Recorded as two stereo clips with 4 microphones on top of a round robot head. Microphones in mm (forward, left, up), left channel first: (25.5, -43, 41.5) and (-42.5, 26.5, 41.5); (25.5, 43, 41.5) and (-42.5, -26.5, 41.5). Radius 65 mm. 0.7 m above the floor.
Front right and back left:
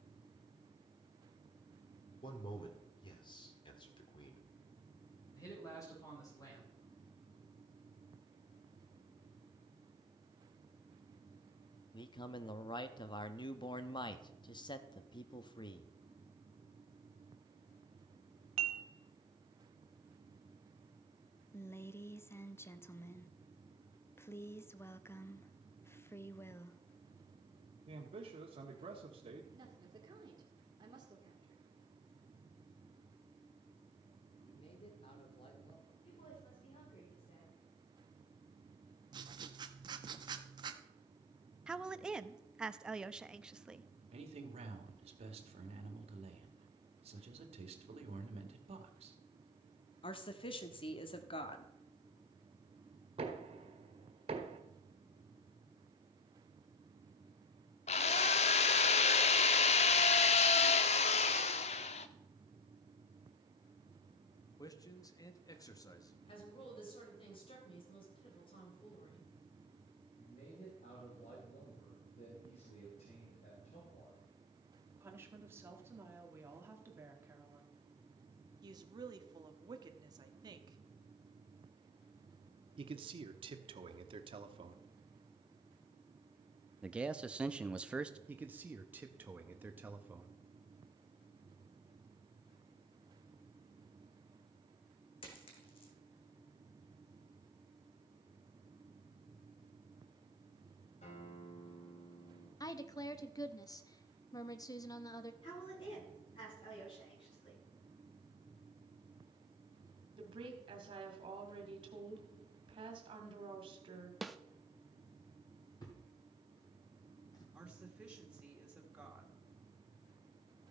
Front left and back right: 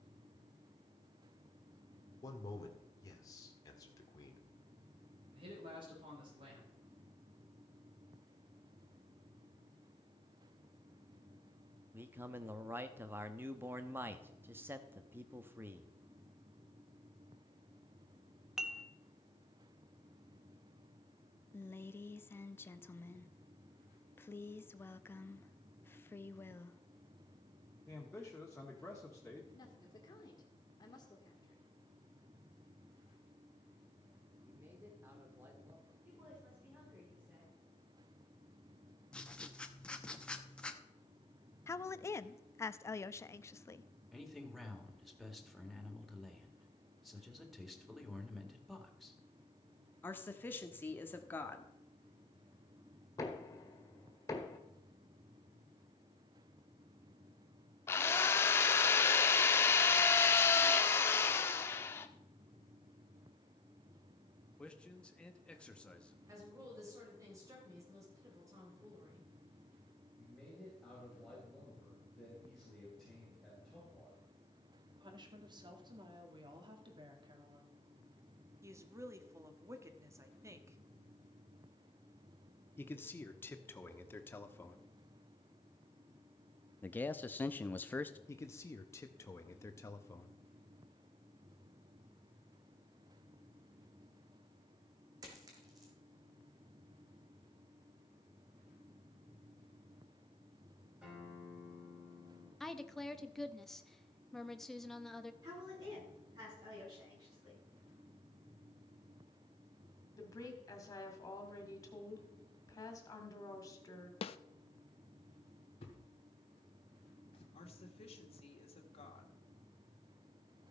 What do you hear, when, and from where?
2.2 s a man speaking: 10° right, 1.9 m
5.3 s a man speaking: 100° right, 3.5 m
11.9 s a man speaking: 70° right, 0.7 m
18.6 s dishes clattering: 140° left, 1.0 m
21.5 s a woman speaking: 5° right, 0.6 m
27.9 s a man speaking: 125° left, 1.5 m
29.5 s a woman speaking: 90° left, 1.7 m
34.4 s a man speaking: 65° right, 2 m
36.0 s a woman speaking: 60° right, 3 m
39.1 s writing: 120° left, 1.0 m
41.7 s a woman speaking: 60° left, 0.6 m
44.1 s a man speaking: 135° left, 1.9 m
50.0 s a woman speaking: 25° right, 1.1 m
53.2 s knocking: 105° left, 1.7 m
57.9 s a drill: 25° right, 0.5 m
64.6 s a man speaking: 30° right, 1.1 m
66.3 s a woman speaking: 75° right, 3.5 m
70.2 s a man speaking: 45° right, 4 m
74.9 s a woman speaking: 165° right, 2 m
78.6 s a woman speaking: 170° left, 1.3 m
82.8 s a man speaking: 110° left, 1.2 m
86.8 s a man speaking: 75° left, 0.6 m
88.3 s a man speaking: 80° left, 0.8 m
95.2 s a dropped coin: 75° right, 2 m
101.0 s a guitar: 55° right, 4.5 m
102.6 s a woman speaking: 40° right, 0.9 m
105.4 s a woman speaking: 85° right, 7.5 m
110.2 s a woman speaking: 100° left, 1.9 m
114.2 s a snare drum: 45° left, 0.5 m
115.8 s a thud: 10° left, 2.5 m
117.5 s a woman speaking: 55° left, 1.6 m